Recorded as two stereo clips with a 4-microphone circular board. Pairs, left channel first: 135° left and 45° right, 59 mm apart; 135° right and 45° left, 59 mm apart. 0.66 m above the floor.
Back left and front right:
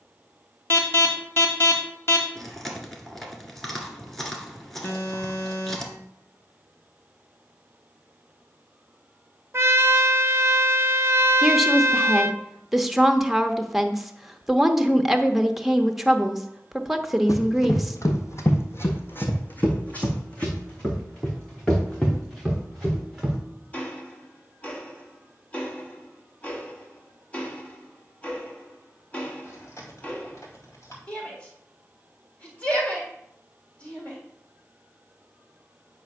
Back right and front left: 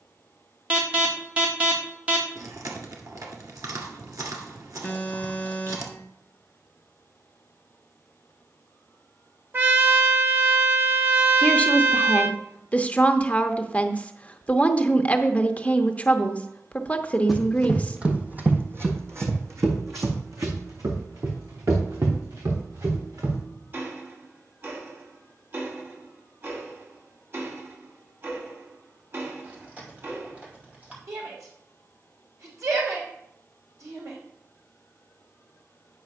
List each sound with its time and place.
0.7 s an alarm: 110° left, 1.9 m
2.4 s chewing: 50° left, 1.8 m
4.8 s an alarm: 165° left, 0.9 m
9.5 s a trumpet: straight ahead, 0.5 m
11.4 s a woman speaking: 130° right, 0.7 m
17.3 s running footsteps: 135° left, 1.5 m; by 23.4 s 50° left, 4 m
23.7 s ticking: 80° left, 1.4 m
29.4 s chewing: 110° left, 2.5 m
31.1 s a shout: 70° left, 1.8 m